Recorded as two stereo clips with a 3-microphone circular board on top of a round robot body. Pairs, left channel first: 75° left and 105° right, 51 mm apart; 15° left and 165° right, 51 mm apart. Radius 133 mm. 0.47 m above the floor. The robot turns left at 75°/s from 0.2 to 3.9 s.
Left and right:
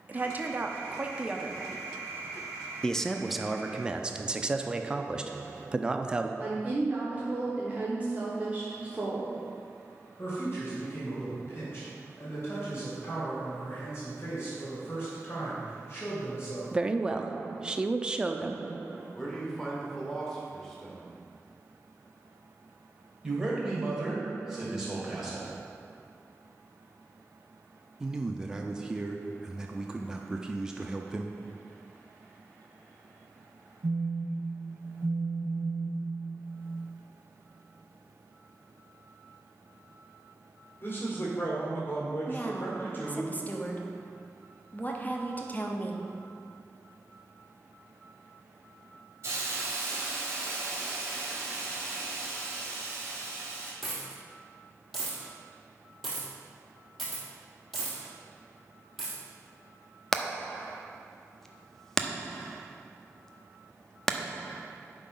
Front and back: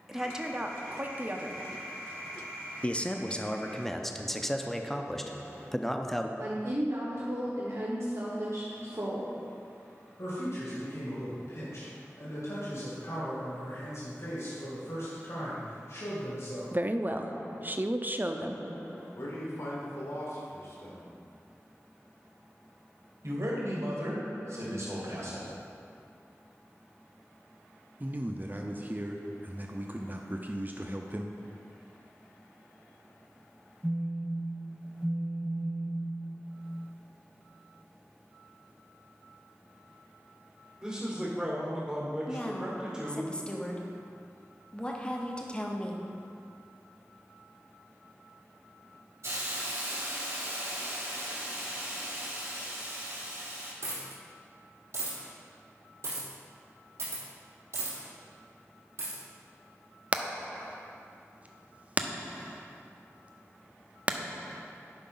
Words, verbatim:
It had turned out quite the other. The ascent was, however, commenced and successfully accomplished, but not without an indomitable and unselfish soul. Her features became a little pinched, and the touches of power on her handsome face for the first time showed themselves. Very well, she would show them. Where do you find the Philosopher's Stone? You heard me, Mother, said Miss Oldcastle. He knew that I was here and that we could not refuse to help him. This is the ground upon which now, the rectitude... said the steward, what have you to tell me?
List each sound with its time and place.
0.1 s a woman speaking: 85° right, 0.9 m; by 1.8 s 150° left, 0.9 m
2.8 s a man speaking: 20° left, 0.7 m; by 6.3 s 60° right, 0.7 m
6.4 s a woman speaking: 165° right, 1.4 m
10.2 s a man speaking: 35° left, 3 m
16.7 s a woman speaking: 165° right, 0.8 m
19.1 s a man speaking: straight ahead, 2.5 m
23.2 s a man speaking: 175° left, 2.5 m
28.0 s a man speaking: 170° right, 0.8 m
33.8 s a phone buzzing: 95° right, 0.9 m
40.8 s a man speaking: 125° left, 2 m
42.3 s a woman speaking: 65° left, 1.2 m
49.2 s a hiss: 140° right, 3 m
53.8 s a dropped coin: 170° left, 3 m
60.1 s hammering: 155° left, 0.9 m